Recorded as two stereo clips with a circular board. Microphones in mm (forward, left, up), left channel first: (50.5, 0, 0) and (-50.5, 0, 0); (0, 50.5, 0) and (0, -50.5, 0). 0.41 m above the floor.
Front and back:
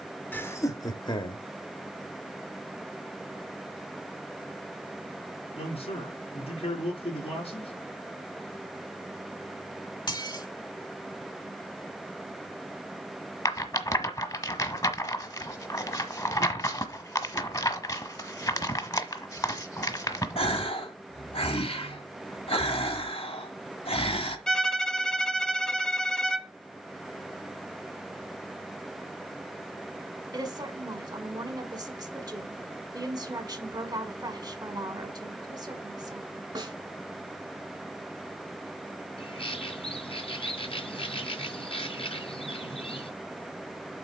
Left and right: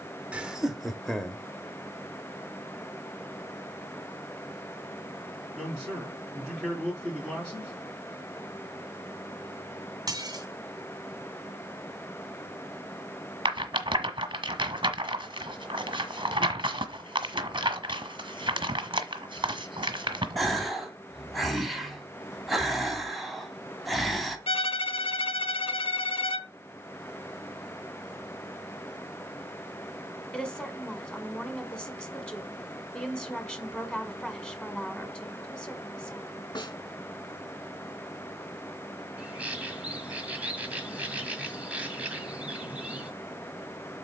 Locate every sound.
0.3 s laughter: 30° right, 1.0 m; by 1.4 s 10° left, 1.6 m
5.6 s a man speaking: straight ahead, 4 m
10.1 s dishes clattering: 40° right, 2 m
13.4 s a rattle: 50° right, 1.3 m
20.4 s a gasp: straight ahead, 1.7 m
24.5 s a violin: 80° left, 0.7 m
30.3 s a woman speaking: 165° left, 1.7 m
36.5 s a snare drum: 135° left, 1.5 m
39.2 s a bird: 15° right, 1.9 m